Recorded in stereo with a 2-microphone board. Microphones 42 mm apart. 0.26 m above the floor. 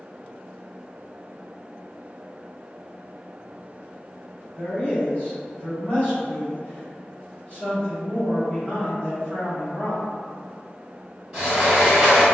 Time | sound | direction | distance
4.5 | a man speaking | 30° left (ahead or behind) | 1.1 m
11.3 | a sliding door | 20° right (ahead or behind) | 1.5 m